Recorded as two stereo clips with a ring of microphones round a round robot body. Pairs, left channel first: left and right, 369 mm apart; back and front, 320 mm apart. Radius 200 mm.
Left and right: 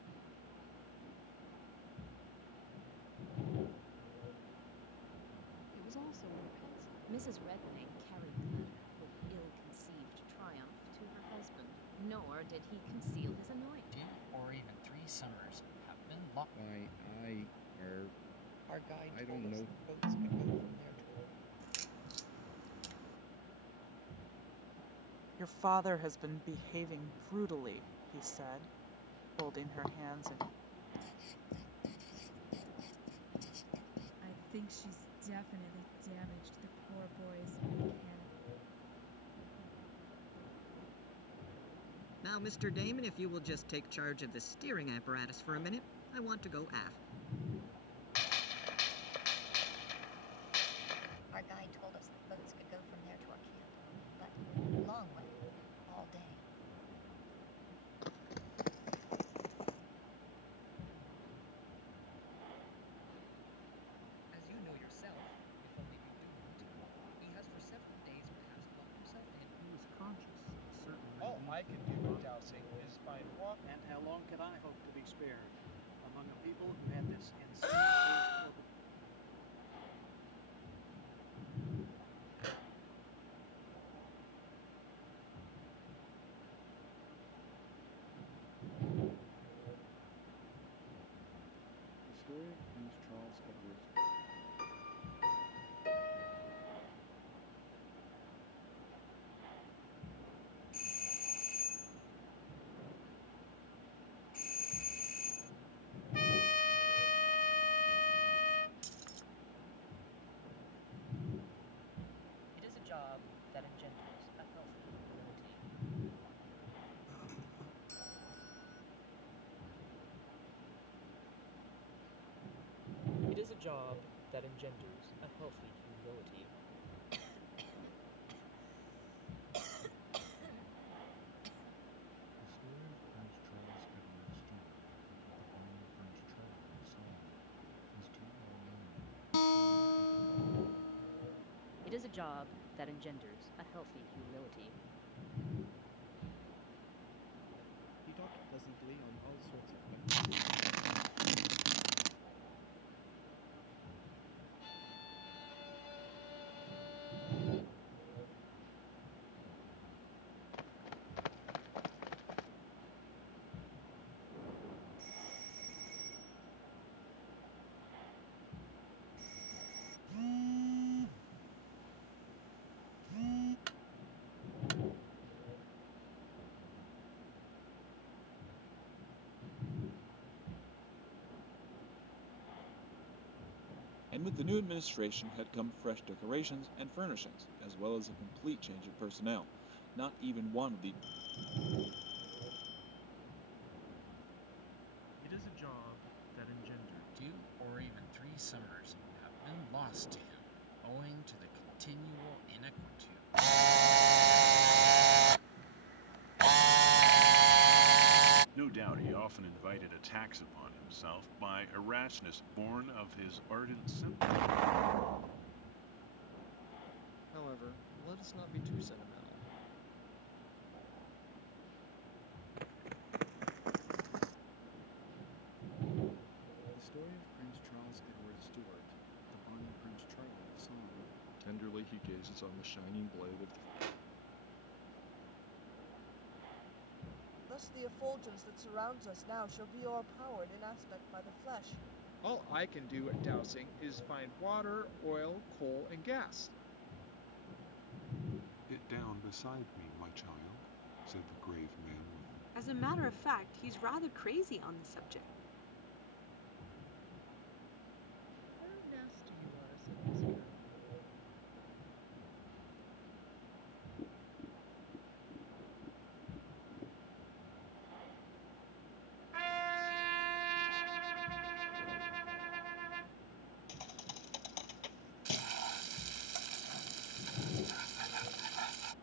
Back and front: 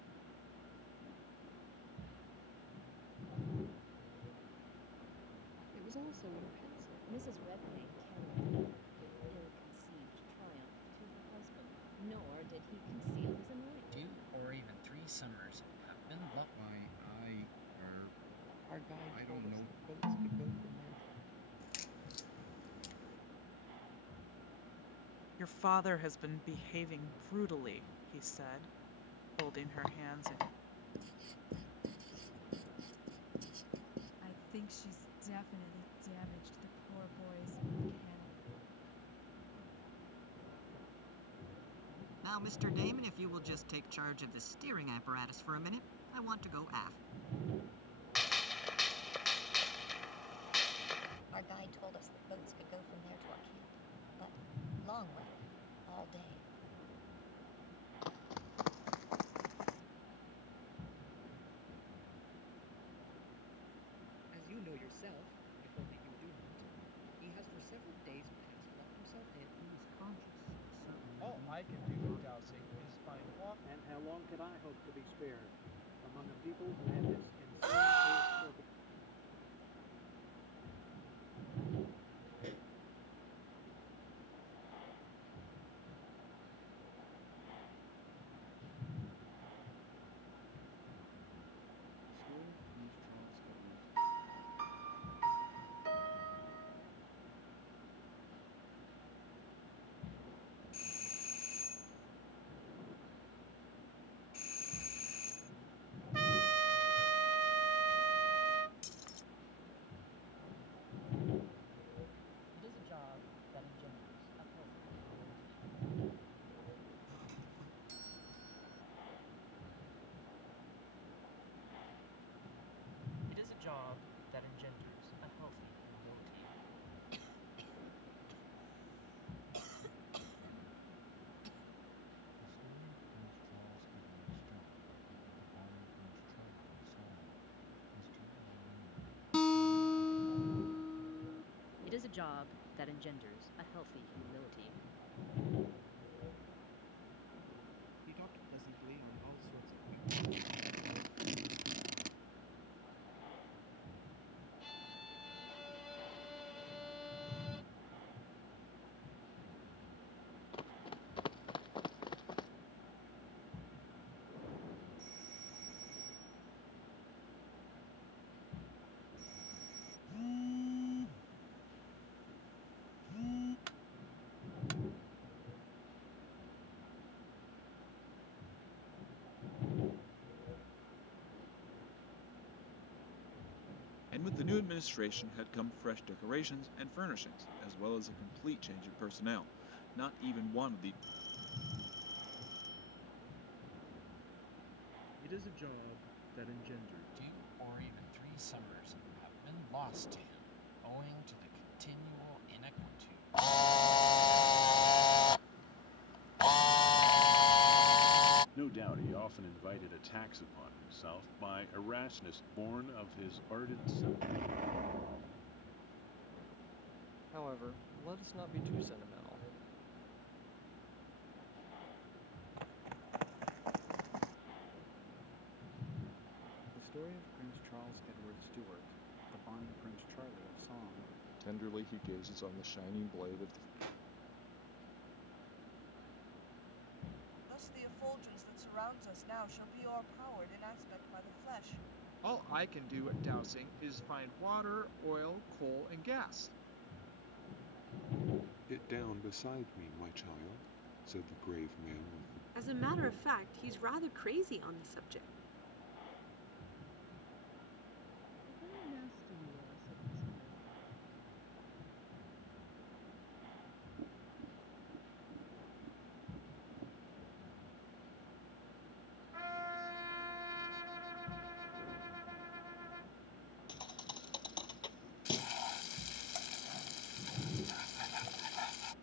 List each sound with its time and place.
5.7 s a woman speaking: 55° left; by 7.0 s 65° left
7.1 s a woman speaking: 60° right
13.9 s a man speaking: 55° left
16.6 s a man speaking: 20° left
18.7 s a woman speaking: 85° right
20.0 s a snare drum: 35° right
21.6 s a crack: 125° right
25.4 s a woman speaking: 165° right
29.4 s a toilet flushing: 170° left
30.9 s writing: 50° left
34.2 s a woman speaking: 145° right
42.2 s a man speaking: 25° left
48.1 s a gunshot: 90° left
51.3 s a woman speaking: 105° left
58.0 s running footsteps: 150° left; by 59.8 s 165° left
64.3 s a man speaking: 65° left
69.6 s a man speaking: 45° right
71.2 s a woman speaking: 90° right
73.7 s a man speaking: 85° right
77.6 s a gasp: 30° left
82.4 s a pop: 70° right
92.1 s a man speaking: straight ahead
94.0 s a piano: 20° left
100.7 s a doorbell: 155° left
106.1 s a trumpet: 20° left
108.8 s keys jangling: 150° right
112.5 s a woman speaking: 80° right
117.1 s a doorbell: 5° left
123.3 s a woman speaking: 15° right
127.1 s a cough: 50° right
132.4 s a man speaking: 35° right
139.3 s a guitar: 95° left
141.8 s a woman speaking: straight behind
148.1 s a man speaking: 35° left
150.1 s tearing paper: 65° right
154.6 s a violin: 90° left
160.5 s running footsteps: 105° left
165.0 s a doorbell: 30° right
170.1 s a phone buzzing: 110° right
173.7 s a clunk: 35° right
184.1 s a man speaking: 160° right
191.0 s a phone ringing: 80° left
195.2 s a woman speaking: 60° left
197.2 s a man speaking: 30° right
203.3 s a camera shutter: 120° right
208.6 s a man speaking: 105° right
214.2 s an explosion: 65° right
217.3 s a man speaking: 80° left
222.6 s running footsteps: 25° right; by 224.3 s 40° right
226.8 s a man speaking: 80° left
231.4 s a man speaking: 105° left
233.8 s a pop: 45° right
237.5 s a woman speaking: 10° right
242.2 s a woman speaking: 35° left
248.7 s a man speaking: 120° left
252.6 s a woman speaking: 45° left
258.5 s a woman speaking: 85° right
264.0 s tapping: 20° left
269.3 s a trumpet: 80° right
273.7 s a thud: 105° left
275.2 s frying: 140° right